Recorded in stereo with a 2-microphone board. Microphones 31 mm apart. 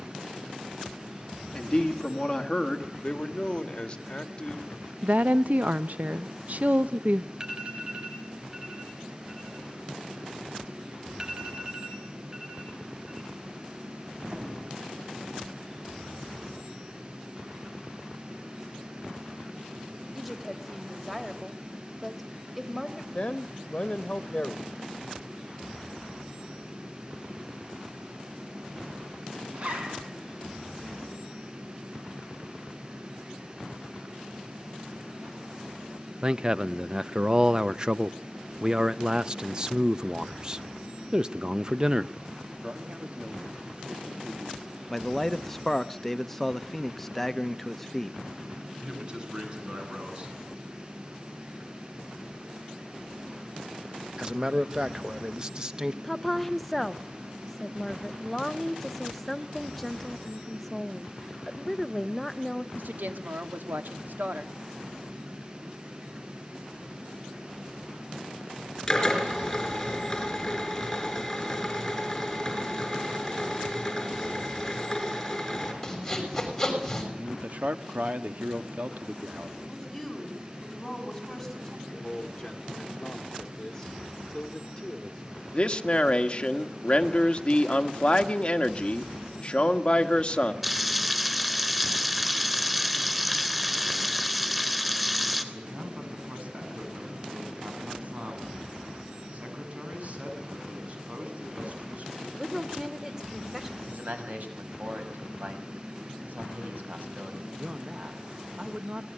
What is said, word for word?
Indeed, from what I heard, they were known as active... That empty armchair chilled the... Egypt had seemed desirable, but if Margaret... Then, run and help Harry. Thank heaven that after all our trouble, we are at last in smooth waters. There's the gong for dinner. By the light of the sparks, David saw the phoenix staggering to its feet. Hypnotist raising eyebrows. As a matter of fact, however, this distinct... Papa himself, said Margaret, longing to say something gentle and consoling, but literally not knowing... Mister Dinsmore was watching his daughter. Sharp cry, the hero fell to the ground. You, his role was first detected. Old gentleman laughed at this, till the tears. This narration renders the unflagging energy shown by her son. Liberal candidates' confession. His imagination was bored and inviting. He saw hideous possibilities. Beyond that, I would not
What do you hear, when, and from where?
1.5 s a man speaking: 15° left (ahead or behind), 2.5 m
3.0 s a man speaking: 35° left (ahead or behind), 2 m
5.0 s a woman speaking: 60° right (ahead or behind), 0.6 m
7.4 s an alarm: 30° right (ahead or behind), 8.5 m
14.3 s a squeak: 25° right (ahead or behind), 6 m
20.1 s a woman speaking: 5° right (ahead or behind), 2.5 m
23.1 s a man speaking: 35° left (ahead or behind), 1.1 m
29.5 s a zipper: 40° right (ahead or behind), 3.5 m
36.2 s a man speaking: 30° right (ahead or behind), 0.5 m
42.6 s a man speaking: 40° right (ahead or behind), 2.5 m
44.9 s a man speaking: 5° left (ahead or behind), 0.8 m
48.8 s a man speaking: 30° right (ahead or behind), 8.5 m
54.2 s a man speaking: 30° right (ahead or behind), 1.2 m
56.0 s a woman speaking: centre (ahead or behind), 0.7 m
62.7 s a woman speaking: 80° right, 2 m
68.9 s a drill: 15° left (ahead or behind), 6 m
75.8 s sawing: 10° left (ahead or behind), 6.5 m
77.1 s a man speaking: 55° right (ahead or behind), 1.6 m
79.7 s a woman speaking: 10° left (ahead or behind), 6.5 m
81.9 s a man speaking: 20° left (ahead or behind), 3 m
85.5 s a man speaking: 35° left (ahead or behind), 1.6 m
90.6 s frying: 5° right (ahead or behind), 3 m
95.5 s a man speaking: 45° right (ahead or behind), 7 m
102.3 s a woman speaking: 20° right (ahead or behind), 3.5 m
103.8 s a man speaking: 65° right (ahead or behind), 6 m
107.6 s a man speaking: 35° right (ahead or behind), 1.5 m